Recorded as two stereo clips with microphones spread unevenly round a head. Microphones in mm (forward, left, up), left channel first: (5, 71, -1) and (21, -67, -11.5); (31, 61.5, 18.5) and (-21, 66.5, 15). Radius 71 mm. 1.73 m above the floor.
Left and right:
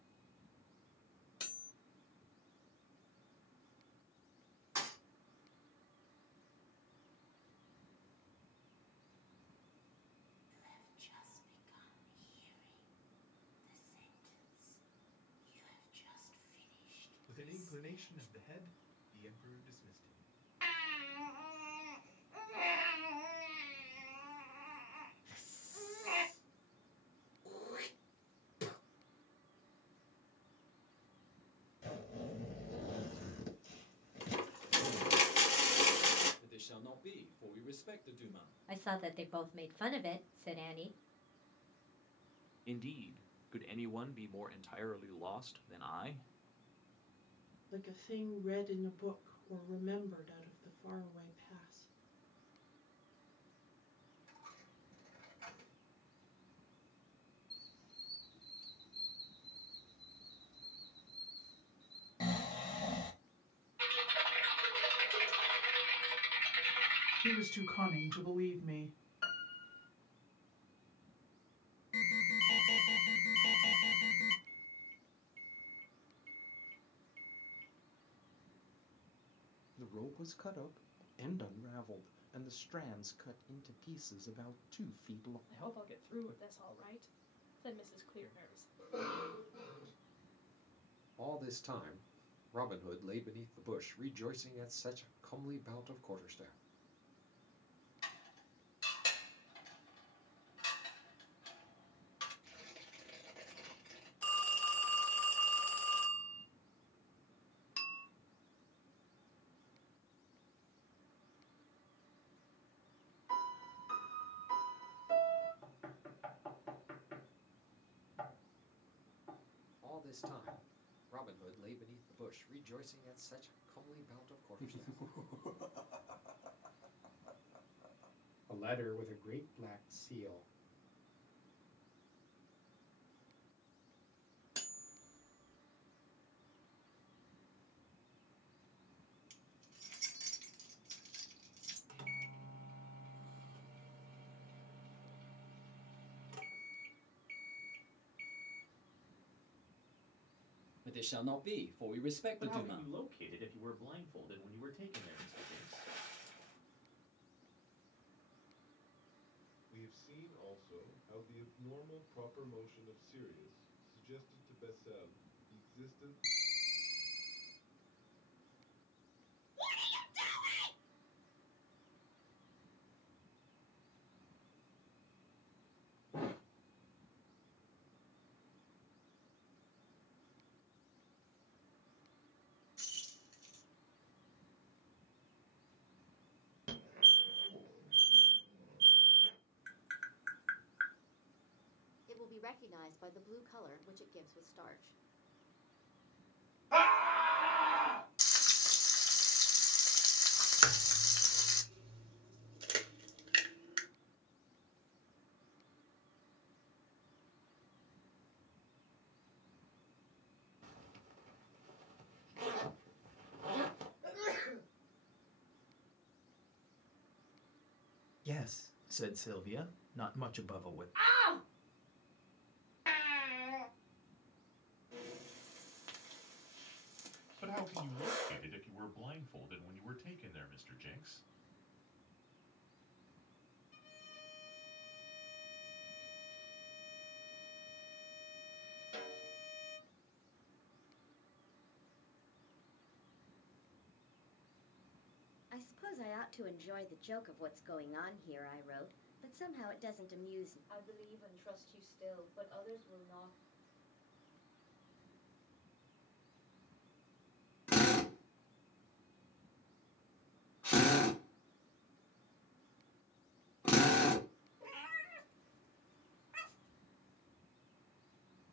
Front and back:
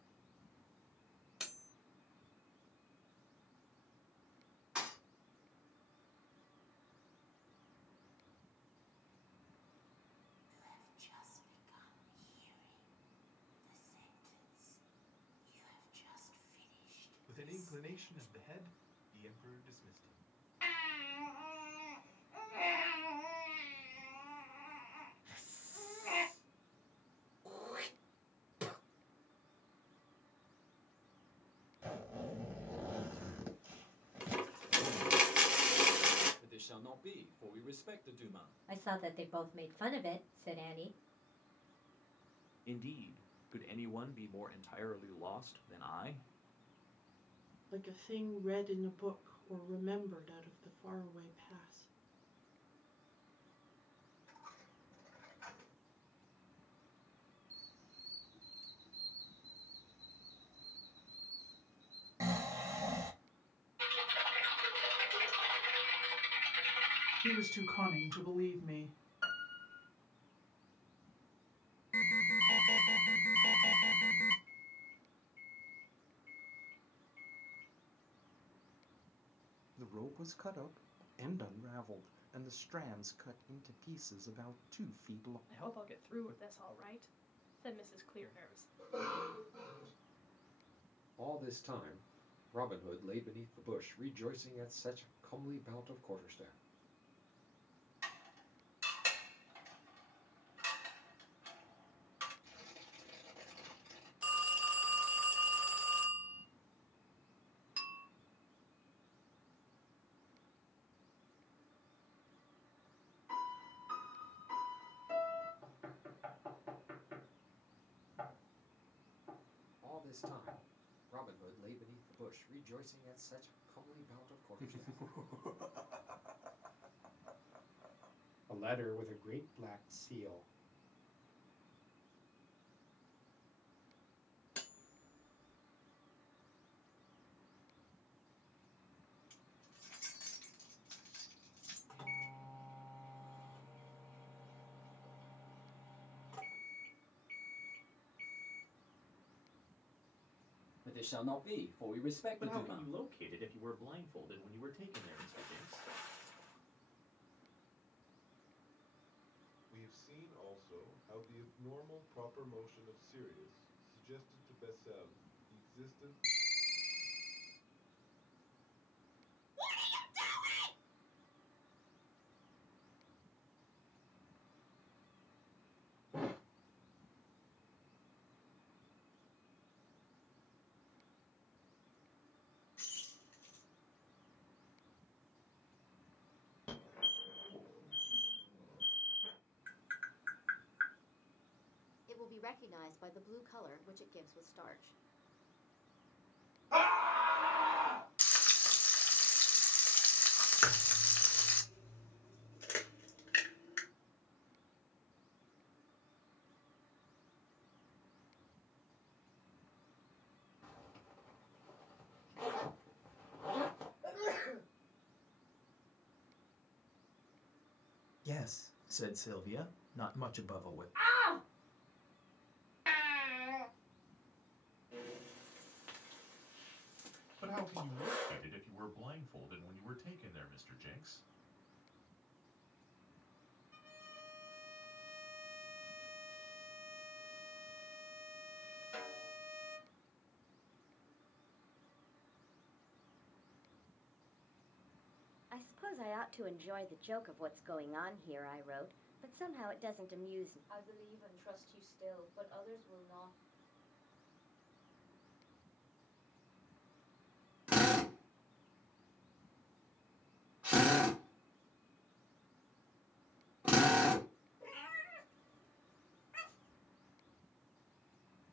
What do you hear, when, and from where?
1.4 s cutlery clinking: 100° left, 1.0 m
4.8 s a thud: 130° right, 1.1 m
10.5 s whispering: 175° left, 1.4 m
17.3 s a man speaking: 125° left, 1.6 m
20.6 s a baby crying: 15° right, 1.4 m
25.2 s a hiss: 120° left, 2.0 m
27.4 s throat clearing: 110° left, 0.9 m
31.8 s a zipper: 130° left, 1.7 m
34.2 s a dropped coin: 120° left, 2.5 m
36.4 s a man speaking: 125° left, 0.9 m
38.7 s a woman speaking: 165° right, 0.6 m
42.7 s a man speaking: 15° left, 0.5 m
47.7 s a woman speaking: 115° left, 1.6 m
54.3 s a dropped coin: 130° right, 1.7 m
57.5 s a squeak: straight behind, 1.4 m
62.2 s snoring: 155° left, 0.7 m
63.8 s typing on a keyboard: 155° right, 1.0 m
67.2 s a woman speaking: straight behind, 2 m
69.2 s a piano: straight behind, 2 m
71.9 s an alarm: 50° left, 0.5 m
74.5 s a microwave: 120° right, 0.6 m
79.8 s a man speaking: 160° left, 0.5 m
85.5 s a woman speaking: 55° left, 0.7 m
88.8 s a cough: 175° right, 1.8 m
91.2 s a man speaking: 150° right, 0.6 m
98.0 s dishes clattering: 150° left, 1.4 m
102.4 s tearing paper: 175° right, 1.5 m
104.2 s a phone ringing: 145° left, 0.6 m
107.8 s a bell: 160° left, 0.7 m
113.3 s a piano: 145° right, 1.1 m
115.6 s knocking: 175° left, 1.0 m
119.8 s a man speaking: 175° right, 0.9 m
124.6 s laughter: 125° left, 0.8 m
128.5 s a man speaking: 165° left, 1.9 m
134.6 s cutlery clinking: 30° right, 0.8 m
139.3 s keys jangling: 85° right, 1.1 m
141.9 s a microwave: 85° right, 0.6 m
150.8 s a man speaking: 60° right, 0.7 m
152.4 s a man speaking: 155° right, 1.1 m
154.9 s a splash: 120° right, 1.1 m
159.7 s a man speaking: 160° left, 1.6 m
166.2 s a ringtone: 60° left, 0.8 m
169.6 s a shout: 145° left, 1.5 m
176.1 s a thud: 120° left, 1.0 m
182.8 s keys jangling: 30° right, 0.8 m
186.7 s a fire alarm: 80° right, 0.6 m
189.7 s tapping: 175° right, 0.8 m
192.1 s a woman speaking: 25° left, 0.5 m
196.7 s a scream: 175° right, 1.7 m
198.2 s frying: 40° left, 0.7 m
200.6 s a crack: 40° right, 0.6 m
210.6 s a zipper: 85° right, 0.6 m
214.0 s a sneeze: 120° right, 1.2 m
218.2 s a man speaking: 15° left, 0.8 m
220.9 s a shout: 140° right, 0.6 m
222.9 s a baby crying: 140° left, 0.9 m
224.9 s breathing: 140° right, 0.7 m
227.4 s a man speaking: straight behind, 2 m
233.7 s a violin: 140° left, 0.7 m
238.9 s a snare drum: 85° right, 1.7 m
245.5 s a woman speaking: 115° left, 0.5 m
250.7 s a woman speaking: straight behind, 1.9 m
257.7 s a drill: 150° left, 1.2 m
264.6 s a cat meowing: 15° right, 1.2 m